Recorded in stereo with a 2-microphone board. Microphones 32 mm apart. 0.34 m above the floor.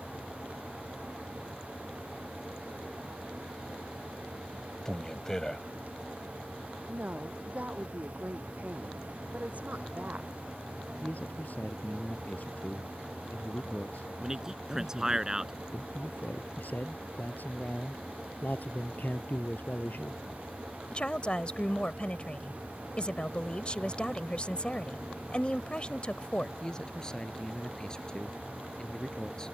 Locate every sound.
4.8 s a man speaking: 20° left (ahead or behind)
6.9 s a woman speaking: 55° right (ahead or behind)
11.0 s a man speaking: 65° left (ahead or behind)
14.2 s a man speaking: 20° right (ahead or behind)
15.7 s a man speaking: 70° left (ahead or behind)
20.9 s a woman speaking: 40° left (ahead or behind)
26.6 s a man speaking: 25° left (ahead or behind)